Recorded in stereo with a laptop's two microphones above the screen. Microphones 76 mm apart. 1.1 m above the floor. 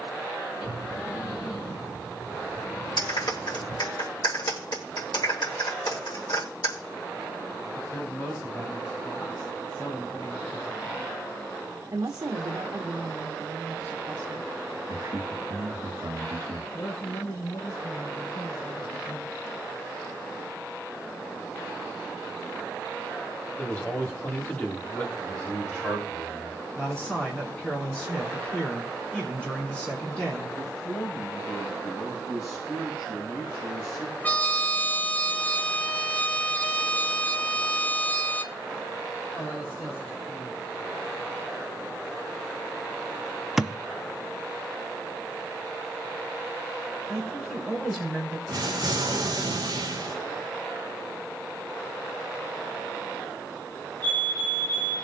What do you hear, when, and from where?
0.6 s breathing: 55° left (ahead or behind), 2 m
3.0 s a clap: 90° left, 3 m
7.8 s a man speaking: 35° left (ahead or behind), 6 m
11.9 s a woman speaking: 65° right (ahead or behind), 1.3 m
14.9 s a man speaking: 55° right (ahead or behind), 1.4 m
16.7 s a man speaking: 55° left (ahead or behind), 4.5 m
23.6 s a man speaking: 25° left (ahead or behind), 2 m
25.2 s a man speaking: 15° left (ahead or behind), 9 m
26.8 s a man speaking: 15° left (ahead or behind), 3 m
30.6 s a man speaking: 50° left (ahead or behind), 6 m
34.2 s a trumpet: 20° left (ahead or behind), 0.7 m
39.3 s a man speaking: 30° left (ahead or behind), 7 m
43.6 s a thud: 5° right (ahead or behind), 0.6 m
47.1 s a woman speaking: centre (ahead or behind), 4 m
48.5 s an explosion: 65° right (ahead or behind), 1.9 m
54.0 s a fire alarm: 60° right (ahead or behind), 3 m